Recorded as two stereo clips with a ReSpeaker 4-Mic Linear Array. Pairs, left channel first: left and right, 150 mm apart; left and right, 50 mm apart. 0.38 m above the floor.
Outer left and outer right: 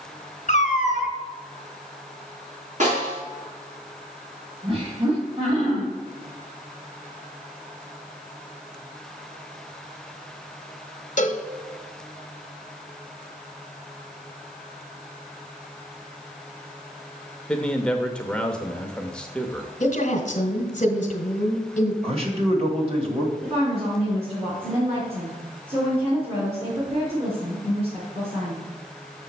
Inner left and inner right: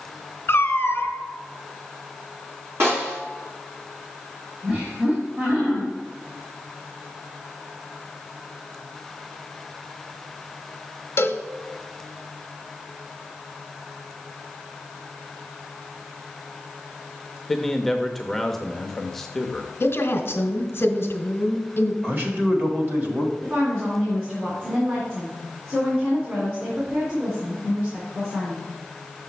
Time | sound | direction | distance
0.5 | a cat meowing | 50° left (ahead or behind) | 0.8 m
2.8 | a snare drum | 55° right (ahead or behind) | 4 m
4.6 | laughter | 40° right (ahead or behind) | 1.9 m
11.2 | a cowbell | 55° left (ahead or behind) | 0.8 m
17.5 | a man speaking | 5° left (ahead or behind) | 0.8 m
19.8 | a woman speaking | 50° left (ahead or behind) | 1.3 m
22.0 | a man speaking | 40° right (ahead or behind) | 1.5 m
23.4 | a woman speaking | 45° right (ahead or behind) | 3.5 m